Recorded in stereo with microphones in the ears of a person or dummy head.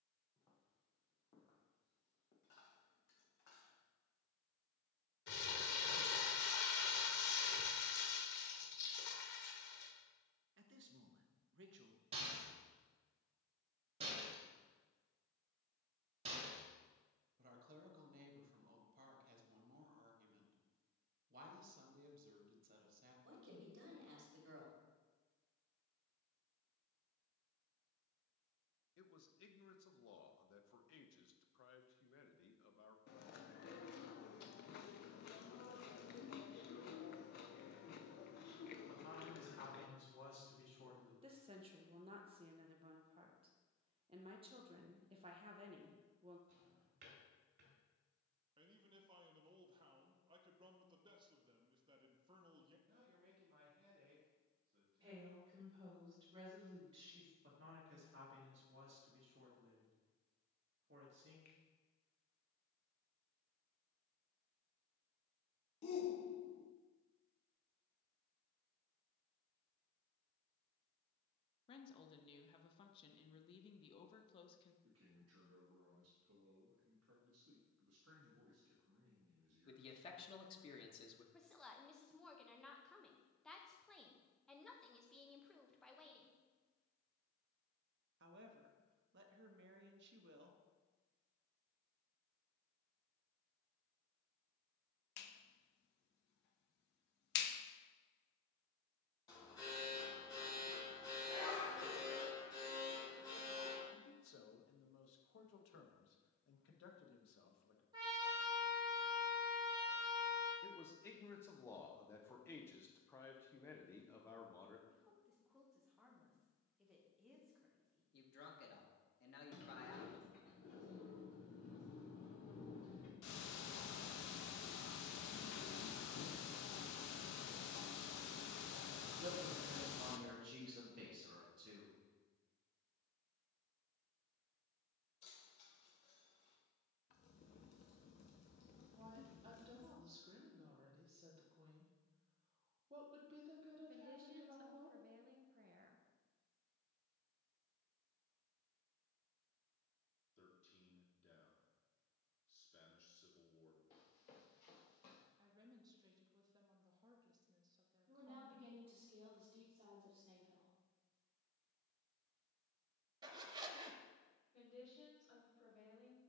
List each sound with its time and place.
0.4 s footsteps: 20° left (ahead or behind), 2 m; by 2.3 s 55° left (ahead or behind), 2.5 m
2.4 s a dropped coin: 70° left (ahead or behind), 2 m
5.3 s crumpling: 60° left (ahead or behind), 1.4 m
10.6 s a man speaking: 60° right (ahead or behind), 0.5 m
12.1 s a rattle: 35° right (ahead or behind), 1.1 m
17.4 s a woman speaking: 55° right (ahead or behind), 1.2 m
23.2 s a woman speaking: 80° right, 1.9 m
29.0 s a man speaking: 85° left, 0.8 m
33.1 s chewing: 60° left (ahead or behind), 0.5 m
38.9 s a man speaking: 70° left (ahead or behind), 2.0 m
41.2 s a woman speaking: 20° right (ahead or behind), 0.6 m
46.5 s a drawer: 65° right (ahead or behind), 1.7 m
48.6 s a man speaking: 30° right (ahead or behind), 0.6 m
52.9 s a man speaking: 50° right (ahead or behind), 1.0 m
55.0 s a woman speaking: 25° right (ahead or behind), 2.5 m
57.4 s a man speaking: 65° right (ahead or behind), 1.4 m
61.5 s a finger snap: 55° left (ahead or behind), 0.8 m
65.8 s a shout: 35° left (ahead or behind), 0.5 m
71.7 s a woman speaking: 30° left (ahead or behind), 0.5 m
74.8 s a man speaking: 75° right (ahead or behind), 1.2 m
79.7 s a man speaking: 30° left (ahead or behind), 0.8 m
81.3 s a woman speaking: 5° left (ahead or behind), 0.7 m
88.2 s a woman speaking: 70° right (ahead or behind), 0.7 m
95.2 s a clap: 60° left (ahead or behind), 0.9 m
99.3 s an alarm: 20° left (ahead or behind), 1.8 m
103.9 s a man speaking: 80° left, 1.1 m
107.9 s a trumpet: 25° right (ahead or behind), 1.5 m
110.6 s a man speaking: 15° left (ahead or behind), 0.6 m
114.9 s a woman speaking: centre (ahead or behind), 1.0 m
118.1 s a man speaking: 60° left (ahead or behind), 1.4 m
119.5 s a sliding door: 50° left (ahead or behind), 1.5 m
123.2 s ticking: 70° left (ahead or behind), 0.8 m
129.2 s a man speaking: 45° right (ahead or behind), 0.9 m
135.2 s keys jangling: 65° left (ahead or behind), 2.5 m
137.1 s a crack: 40° left (ahead or behind), 0.5 m
138.9 s a woman speaking: 30° right (ahead or behind), 0.9 m
143.9 s a woman speaking: 35° right (ahead or behind), 0.5 m
150.4 s a man speaking: 40° left (ahead or behind), 1.1 m
153.9 s running footsteps: 30° left (ahead or behind), 1.4 m; by 155.2 s 60° left (ahead or behind), 2.5 m
155.4 s a woman speaking: 20° right (ahead or behind), 0.7 m
158.1 s a woman speaking: 35° right (ahead or behind), 1.8 m
163.2 s a zipper: 30° right (ahead or behind), 0.6 m
164.5 s a woman speaking: 40° left (ahead or behind), 3 m